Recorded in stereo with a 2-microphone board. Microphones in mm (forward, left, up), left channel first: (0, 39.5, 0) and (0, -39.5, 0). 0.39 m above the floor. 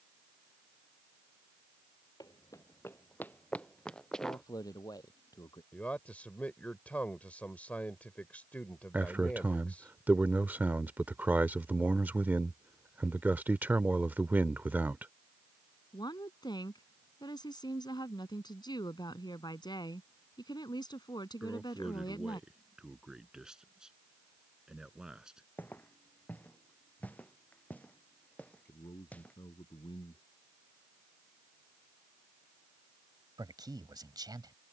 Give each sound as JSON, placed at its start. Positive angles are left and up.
{"t": 2.2, "sound": "running footsteps", "side_deg": 55}
{"t": 4.2, "sound": "a man speaking", "side_deg": 55}
{"t": 5.7, "sound": "a man speaking", "side_deg": 20}
{"t": 8.9, "sound": "a man speaking", "side_deg": -25}
{"t": 15.9, "sound": "a woman speaking", "side_deg": 65}
{"t": 21.4, "sound": "a man speaking", "side_deg": -10}
{"t": 25.6, "sound": "footsteps", "side_deg": 25}
{"t": 28.7, "sound": "a man speaking", "side_deg": 70}
{"t": 33.4, "sound": "a man speaking", "side_deg": -60}